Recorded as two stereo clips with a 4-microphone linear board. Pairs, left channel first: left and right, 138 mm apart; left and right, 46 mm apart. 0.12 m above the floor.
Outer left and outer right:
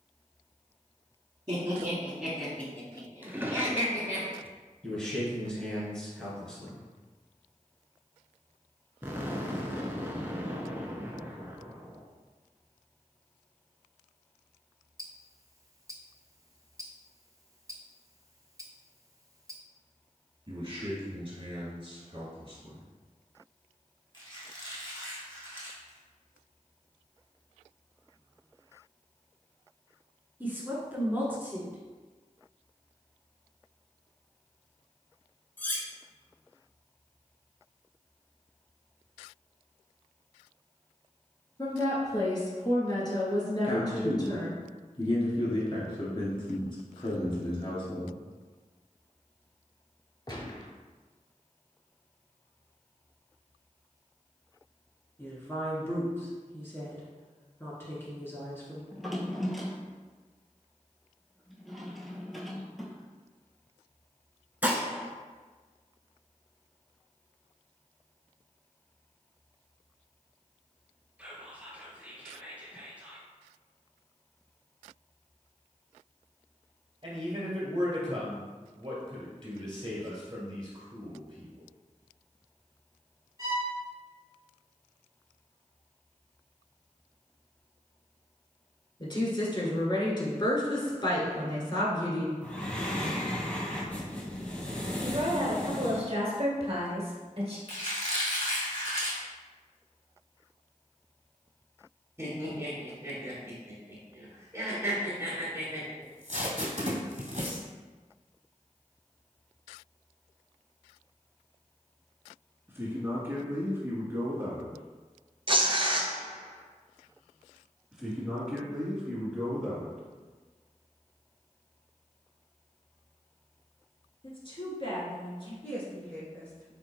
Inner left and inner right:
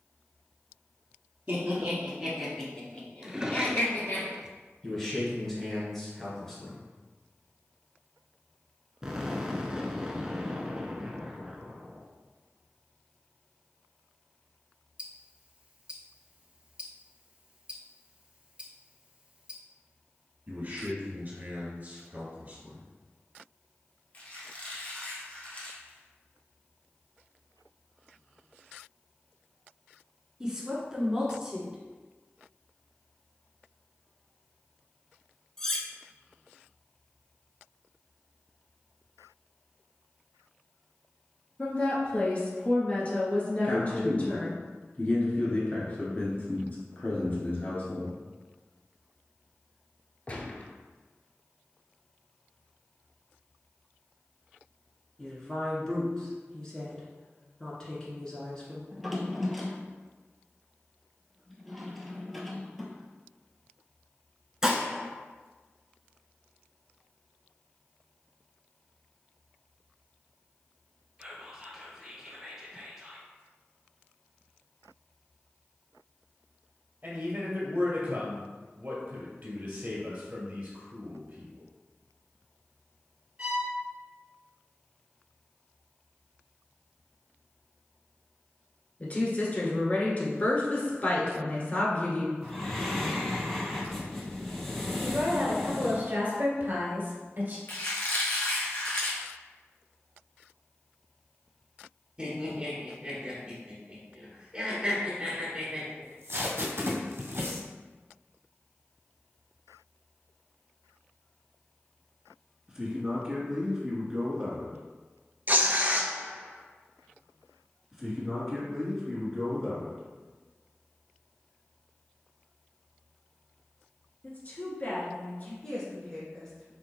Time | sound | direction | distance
1.5 | laughter | 30° right (ahead or behind) | 1.4 m
3.2 | a drawer | 15° right (ahead or behind) | 0.5 m
4.8 | a man speaking | 5° left (ahead or behind) | 1.8 m
9.0 | an explosion | 15° right (ahead or behind) | 0.6 m
15.0 | ticking | 25° right (ahead or behind) | 0.6 m
20.5 | a man speaking | 40° right (ahead or behind) | 1.9 m
24.1 | a squeak | 35° left (ahead or behind) | 1.6 m
30.4 | a woman speaking | 15° right (ahead or behind) | 1.1 m
35.6 | cutlery clinking | 15° left (ahead or behind) | 0.8 m
41.6 | a woman speaking | 30° left (ahead or behind) | 1.6 m
43.6 | a man speaking | 35° left (ahead or behind) | 1.4 m
50.3 | a gunshot | 30° left (ahead or behind) | 0.7 m
55.2 | a woman speaking | 20° left (ahead or behind) | 1.5 m
58.9 | a drawer | centre (ahead or behind) | 0.8 m
64.6 | dishes clattering | 15° right (ahead or behind) | 1.1 m
71.2 | whispering | 10° right (ahead or behind) | 1.6 m
77.0 | a man speaking | 40° right (ahead or behind) | 1.6 m
83.4 | a violin | 25° right (ahead or behind) | 1.9 m
89.0 | a woman speaking | 35° left (ahead or behind) | 1.3 m
92.4 | breathing | 10° left (ahead or behind) | 0.9 m
95.0 | a woman speaking | 45° right (ahead or behind) | 1.6 m
97.7 | a squeak | 50° left (ahead or behind) | 1.4 m
102.2 | laughter | 20° right (ahead or behind) | 1.7 m
106.0 | tape being pulled | 60° right (ahead or behind) | 1.4 m
112.7 | a man speaking | 20° right (ahead or behind) | 1.5 m
115.5 | tearing paper | 40° right (ahead or behind) | 0.6 m
117.9 | a man speaking | 5° right (ahead or behind) | 1.9 m
124.2 | a woman speaking | 40° left (ahead or behind) | 1.4 m
125.6 | a woman speaking | 10° left (ahead or behind) | 1.4 m